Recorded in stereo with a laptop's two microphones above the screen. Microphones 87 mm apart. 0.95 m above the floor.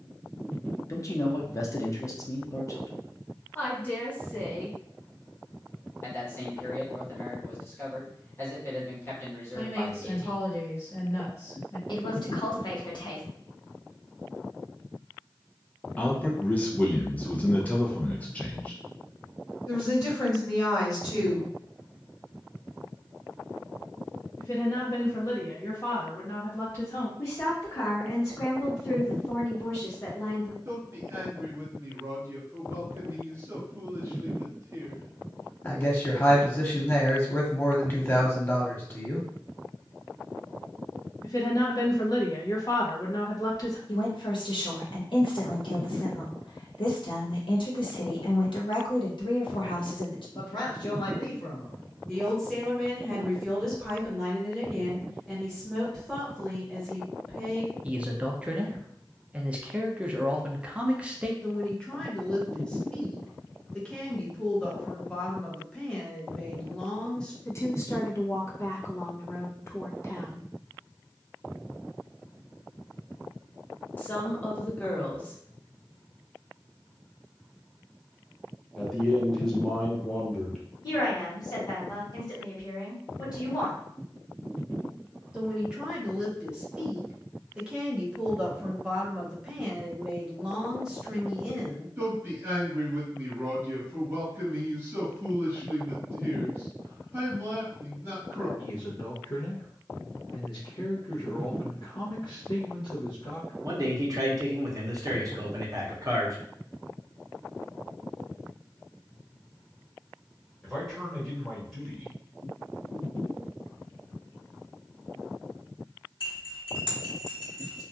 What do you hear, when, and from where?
0.9 s a man speaking: 40° left (ahead or behind), 0.7 m
3.5 s a woman speaking: 20° left (ahead or behind), 1.0 m
6.0 s a man speaking: 30° left (ahead or behind), 1.1 m
9.5 s a woman speaking: 35° left (ahead or behind), 1.1 m
11.9 s a woman speaking: 65° left (ahead or behind), 0.9 m
16.0 s a man speaking: 20° left (ahead or behind), 0.6 m
19.7 s a woman speaking: 50° left (ahead or behind), 1.3 m
24.4 s a woman speaking: 30° left (ahead or behind), 0.8 m
27.2 s a woman speaking: 40° left (ahead or behind), 1.3 m
30.6 s a man speaking: 30° right (ahead or behind), 0.8 m
35.6 s a man speaking: 25° left (ahead or behind), 1.2 m
41.2 s a woman speaking: 45° left (ahead or behind), 0.6 m
43.9 s a woman speaking: 70° left (ahead or behind), 1.0 m
50.4 s a man speaking: 60° left (ahead or behind), 0.9 m
52.1 s a woman speaking: 5° left (ahead or behind), 1.4 m
57.8 s a man speaking: 15° right (ahead or behind), 0.5 m
61.4 s a woman speaking: 10° left (ahead or behind), 0.7 m
67.5 s a woman speaking: 35° left (ahead or behind), 0.6 m
74.0 s a woman speaking: 20° left (ahead or behind), 0.9 m
78.8 s a man speaking: 5° left (ahead or behind), 0.7 m
80.8 s a woman speaking: 50° left (ahead or behind), 1.2 m
85.3 s a woman speaking: 10° right (ahead or behind), 0.6 m
92.0 s a man speaking: 20° right (ahead or behind), 1.2 m
98.6 s a man speaking: 55° left (ahead or behind), 0.6 m
103.6 s a man speaking: 45° right (ahead or behind), 0.8 m
110.6 s a man speaking: centre (ahead or behind), 1.2 m
116.2 s cutlery clinking: 75° left (ahead or behind), 1.3 m